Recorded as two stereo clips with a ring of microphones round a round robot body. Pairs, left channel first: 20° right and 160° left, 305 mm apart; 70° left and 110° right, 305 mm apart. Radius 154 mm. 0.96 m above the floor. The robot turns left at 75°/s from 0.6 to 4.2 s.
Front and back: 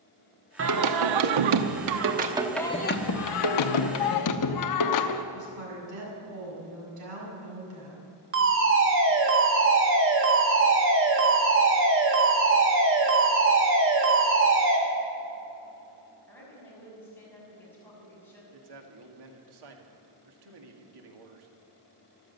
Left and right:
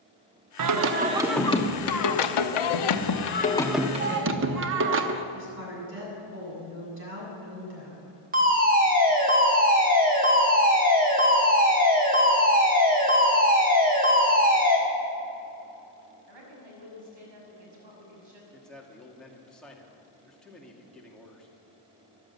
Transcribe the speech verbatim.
It's called a death poll, no doubt, no doubt. I reckon if anybody stand up and gets caught, we'll get shut. It's that the old men have decided. There's too many of you giving orders.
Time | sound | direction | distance
0.6 | singing | 150° right | 0.9 m
5.3 | a woman speaking | 165° right | 7 m
8.3 | a fire alarm | 170° right | 2 m
16.3 | a woman speaking | 105° right | 6 m
18.5 | a man speaking | 155° left | 2 m